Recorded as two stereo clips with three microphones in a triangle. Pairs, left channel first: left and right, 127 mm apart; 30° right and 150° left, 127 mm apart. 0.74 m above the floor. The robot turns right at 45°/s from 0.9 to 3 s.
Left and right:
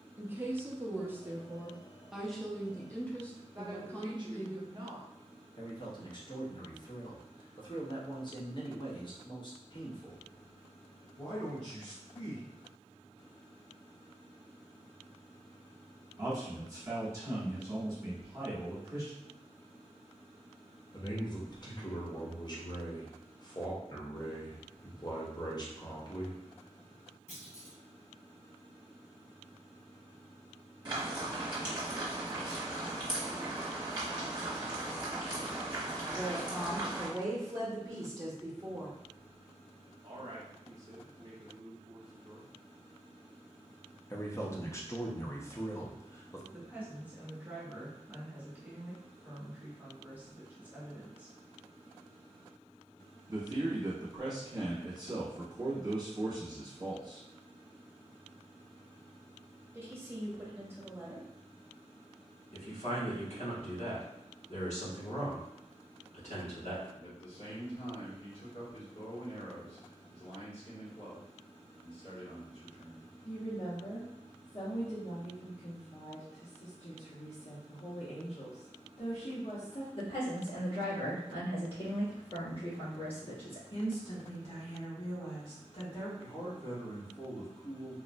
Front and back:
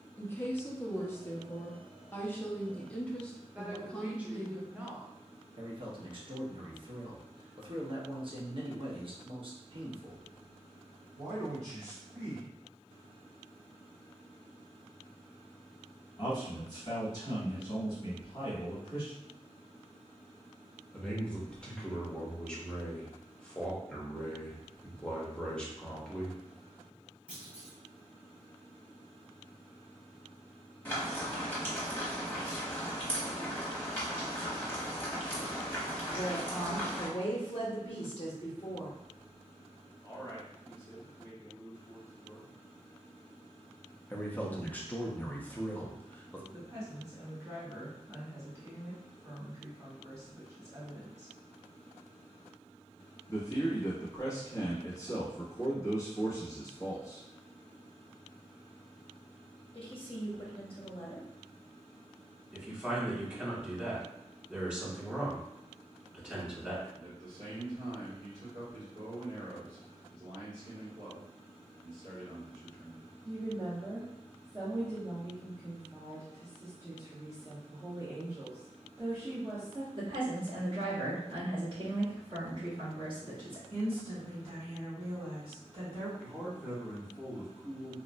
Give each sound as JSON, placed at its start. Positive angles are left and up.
{"t": 0.2, "sound": "a woman speaking", "azimuth_deg": -60, "distance_m": 0.6}
{"t": 3.5, "sound": "a woman speaking", "azimuth_deg": -135, "distance_m": 0.8}
{"t": 5.6, "sound": "a man speaking", "azimuth_deg": 125, "distance_m": 0.8}
{"t": 11.2, "sound": "a man speaking", "azimuth_deg": 100, "distance_m": 1.8}
{"t": 16.2, "sound": "a man speaking", "azimuth_deg": -50, "distance_m": 1.2}
{"t": 20.9, "sound": "a man speaking", "azimuth_deg": 50, "distance_m": 0.8}
{"t": 27.3, "sound": "a clunk", "azimuth_deg": 70, "distance_m": 1.1}
{"t": 30.9, "sound": "frying", "azimuth_deg": -100, "distance_m": 1.1}
{"t": 36.1, "sound": "a woman speaking", "azimuth_deg": -30, "distance_m": 0.8}
{"t": 40.0, "sound": "a man speaking", "azimuth_deg": -105, "distance_m": 0.8}
{"t": 44.1, "sound": "a man speaking", "azimuth_deg": 40, "distance_m": 0.6}
{"t": 46.5, "sound": "a woman speaking", "azimuth_deg": -160, "distance_m": 1.2}
{"t": 53.3, "sound": "a man speaking", "azimuth_deg": -75, "distance_m": 1.2}
{"t": 59.7, "sound": "a woman speaking", "azimuth_deg": -25, "distance_m": 1.0}
{"t": 62.5, "sound": "a man speaking", "azimuth_deg": 70, "distance_m": 1.5}
{"t": 67.0, "sound": "a man speaking", "azimuth_deg": 110, "distance_m": 1.7}
{"t": 73.2, "sound": "a woman speaking", "azimuth_deg": 90, "distance_m": 0.8}
{"t": 80.0, "sound": "a woman speaking", "azimuth_deg": 115, "distance_m": 1.7}
{"t": 83.7, "sound": "a woman speaking", "azimuth_deg": 125, "distance_m": 1.6}
{"t": 86.2, "sound": "a man speaking", "azimuth_deg": 80, "distance_m": 1.5}